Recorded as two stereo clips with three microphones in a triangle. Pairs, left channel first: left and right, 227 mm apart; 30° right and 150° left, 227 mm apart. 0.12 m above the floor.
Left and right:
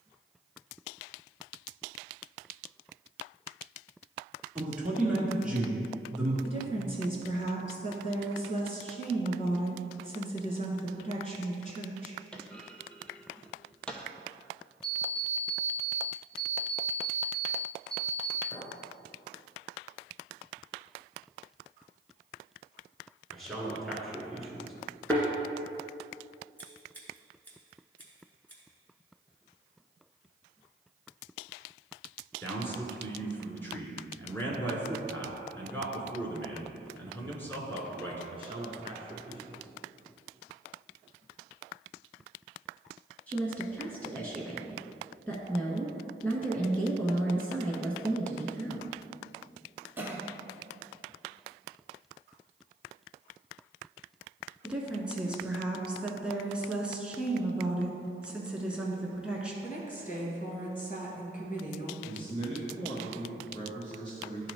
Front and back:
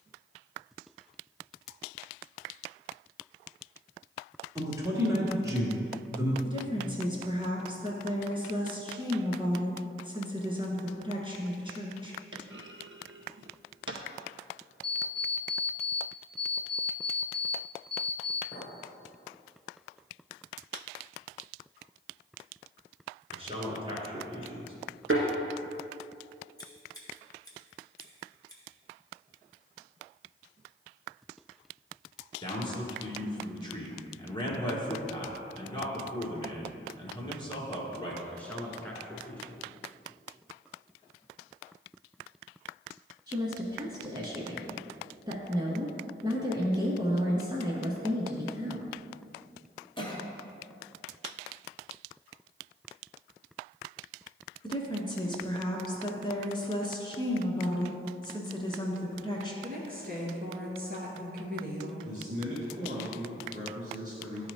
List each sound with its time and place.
4.5 s a man speaking: 165° right, 1.3 m
6.5 s a woman speaking: 105° left, 1.2 m
12.3 s a clunk: 175° left, 0.6 m
14.8 s an alarm clock: 20° right, 1.1 m
18.5 s a clink: 25° left, 1.5 m
23.3 s a man speaking: straight behind, 1.7 m
25.1 s a thud: 175° left, 2 m
26.6 s scissors: 15° left, 1.4 m
32.4 s a man speaking: 15° left, 1.5 m
38.3 s a man speaking: 105° right, 1.5 m
43.3 s a woman speaking: 160° left, 1.1 m
50.0 s a cough: 25° right, 1.1 m
54.6 s a woman speaking: 10° right, 1.1 m
59.6 s a woman speaking: 125° left, 1.7 m
62.0 s a man speaking: 140° left, 1.9 m